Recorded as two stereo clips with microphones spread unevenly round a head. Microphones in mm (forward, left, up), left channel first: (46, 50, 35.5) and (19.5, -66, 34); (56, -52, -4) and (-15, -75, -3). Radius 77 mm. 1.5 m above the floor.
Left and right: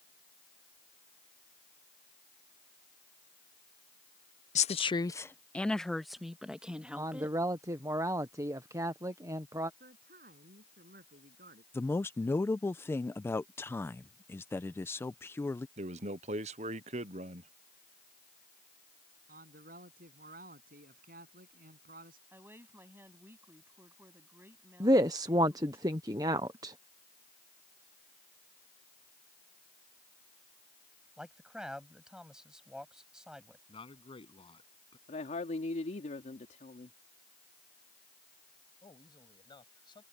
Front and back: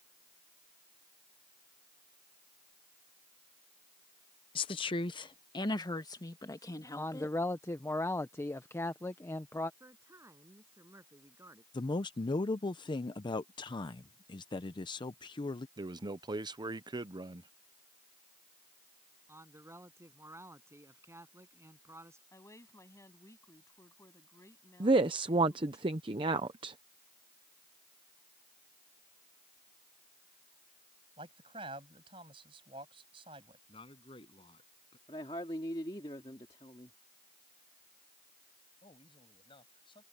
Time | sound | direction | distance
4.5 | a woman speaking | 55° left | ?
7.0 | a man speaking | 35° right | ?
9.8 | a woman speaking | 110° right | ?
11.7 | a man speaking | 5° left | ?
15.8 | a man speaking | 140° right | ?
19.3 | a man speaking | 110° right | ?
22.3 | a woman speaking | 30° right | ?
24.8 | a woman speaking | 170° right | ?
31.2 | a man speaking | 170° left | ?
33.7 | a man speaking | 30° left | ?
35.1 | a woman speaking | 55° left | ?
38.8 | a man speaking | 25° left | ?